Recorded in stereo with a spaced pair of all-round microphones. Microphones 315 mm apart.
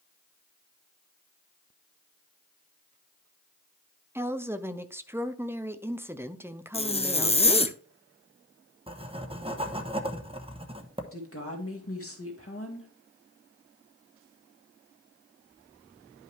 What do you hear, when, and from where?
4.2 s a woman speaking: 10° right (ahead or behind), 0.7 m
6.7 s a zipper: 20° left (ahead or behind), 0.5 m
8.9 s writing: 15° right (ahead or behind), 1.0 m
11.1 s a woman speaking: 45° left (ahead or behind), 2 m